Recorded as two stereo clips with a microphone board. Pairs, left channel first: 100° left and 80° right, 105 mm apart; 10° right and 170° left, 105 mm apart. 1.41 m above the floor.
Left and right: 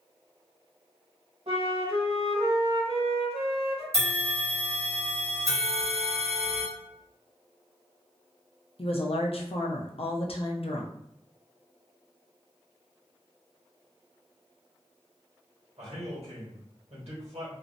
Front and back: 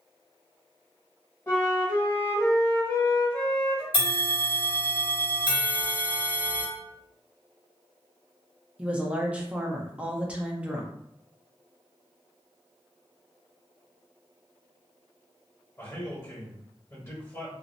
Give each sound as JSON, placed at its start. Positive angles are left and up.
{"t": 1.5, "sound": "a flute", "azimuth_deg": -75, "distance_m": 1.3}
{"t": 3.9, "sound": "a bell", "azimuth_deg": -125, "distance_m": 1.6}
{"t": 8.8, "sound": "a woman speaking", "azimuth_deg": 95, "distance_m": 0.5}
{"t": 15.8, "sound": "a man speaking", "azimuth_deg": -75, "distance_m": 1.2}